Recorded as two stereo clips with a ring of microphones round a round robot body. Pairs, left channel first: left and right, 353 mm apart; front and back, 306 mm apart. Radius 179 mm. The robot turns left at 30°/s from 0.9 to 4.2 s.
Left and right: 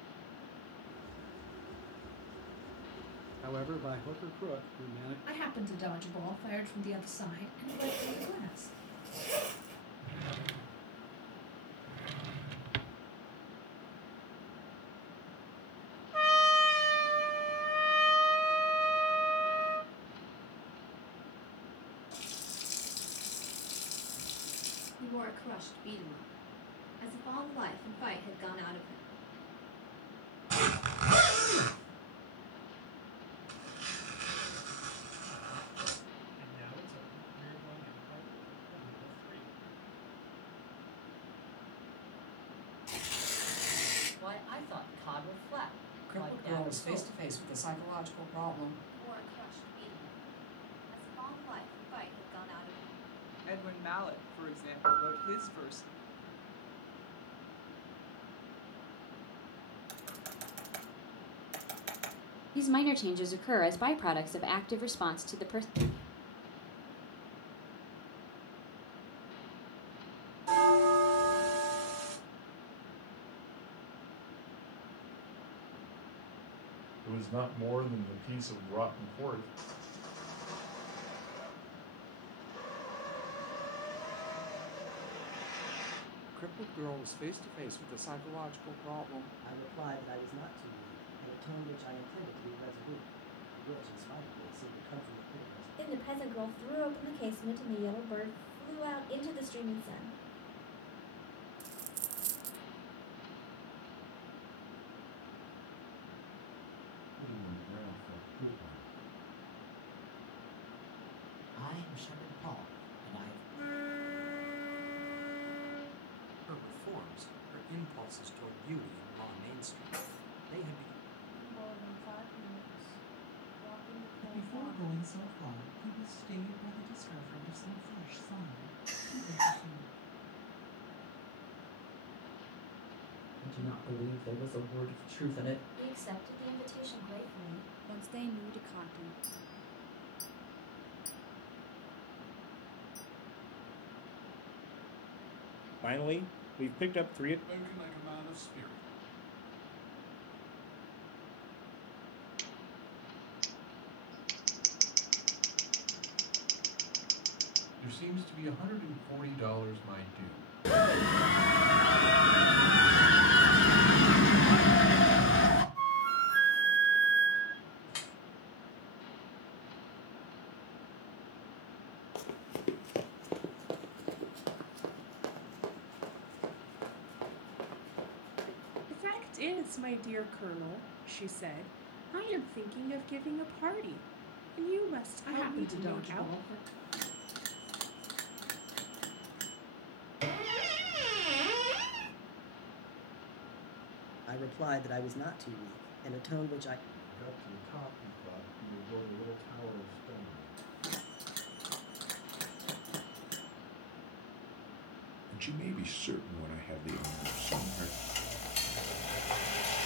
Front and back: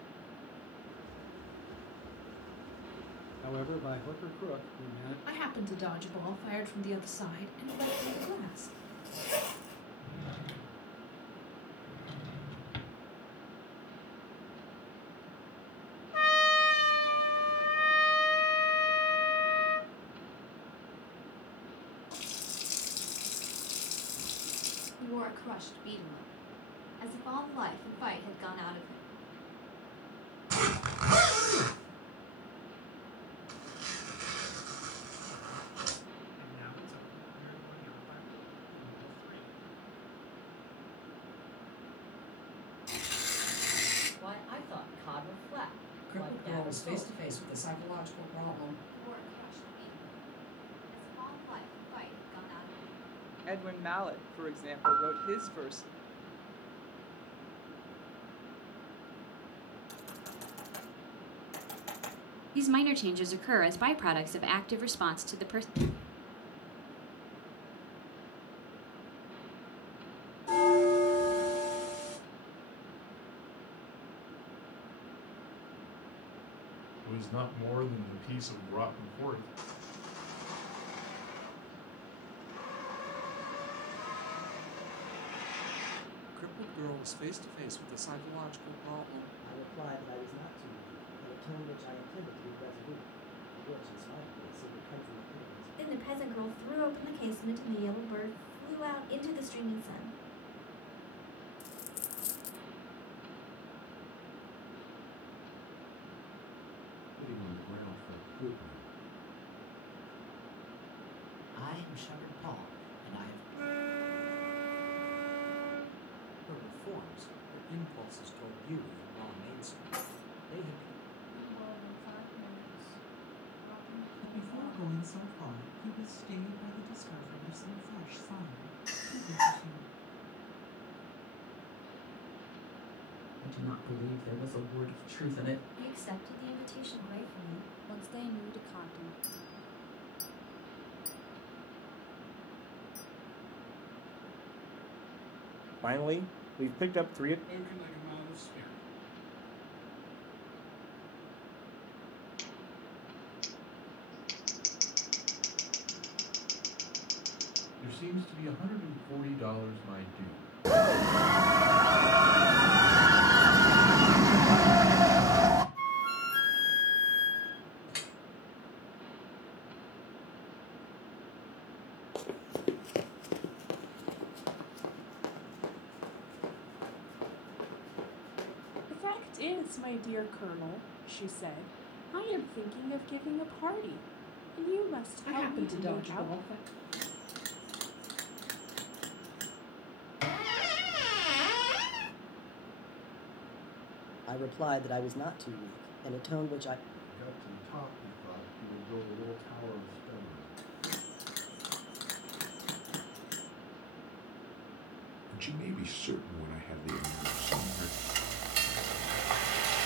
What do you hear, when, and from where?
3.4 s a man speaking: 25° right, 1.0 m; by 5.2 s 45° right, 1.0 m
5.3 s a woman speaking: 25° left, 3 m
7.7 s a zipper: 20° right, 3.5 m
10.0 s a drawer: 80° right, 0.7 m
16.1 s a trumpet: straight ahead, 3 m
22.1 s a running tap: 30° left, 1.2 m
25.0 s a woman speaking: 20° left, 5 m
30.5 s a zipper: 145° right, 2.5 m
36.4 s a man speaking: 20° left, 5.5 m
42.9 s tearing paper: 55° left, 3 m
44.2 s a man speaking: 95° right, 2.5 m
46.1 s a woman speaking: 65° right, 3.5 m
48.9 s a woman speaking: 65° right, 3.5 m
53.5 s a woman speaking: 95° left, 1.0 m
54.8 s a piano: 150° right, 2.5 m
59.9 s typing on a keyboard: 80° right, 2.5 m
62.5 s a woman speaking: 165° left, 0.9 m
65.8 s a thud: 75° right, 3 m
70.5 s a bell: 70° right, 3.5 m
77.0 s a man speaking: 10° right, 2.5 m
79.6 s sawing: 10° left, 2.5 m
86.4 s a woman speaking: 175° right, 0.9 m
89.4 s a man speaking: 70° right, 1.4 m
95.8 s a woman speaking: 15° left, 3 m
101.6 s a dropped coin: 40° right, 0.6 m
107.2 s a man speaking: 25° left, 3 m
111.5 s a man speaking: 15° left, 2.5 m
113.5 s a flute: 145° left, 0.7 m
116.5 s a man speaking: 70° right, 1.5 m
119.9 s keys jangling: 20° left, 3.5 m
121.3 s a woman speaking: 15° left, 3.5 m
124.2 s a woman speaking: 25° left, 5 m
128.9 s breathing: 15° right, 3.5 m
133.4 s a woman speaking: 15° left, 2.5 m
135.8 s a woman speaking: 10° right, 3.5 m
137.9 s a woman speaking: 55° right, 0.7 m
139.2 s a clink: 50° left, 4.5 m
145.8 s a man speaking: 115° left, 0.7 m
147.5 s a man speaking: 115° right, 2.5 m
152.4 s scissors: 55° right, 1.5 m
157.8 s a man speaking: 85° right, 2.5 m
160.7 s a scream: 110° left, 0.8 m
165.8 s a flute: 10° left, 3 m
167.9 s dripping: 60° left, 1.6 m
172.2 s running footsteps: 90° left, 0.7 m; by 178.8 s 55° right, 3 m
178.9 s a woman speaking: 60° right, 1.1 m
185.3 s a woman speaking: 50° left, 1.4 m
186.7 s a bell: 130° right, 1.8 m
190.2 s a squeak: 20° right, 0.8 m
194.3 s a man speaking: 60° left, 0.9 m
196.9 s a man speaking: 35° left, 4 m
200.6 s a bell: 10° right, 2.5 m
205.3 s a man speaking: 140° right, 1.5 m
206.9 s frying: 165° left, 1.0 m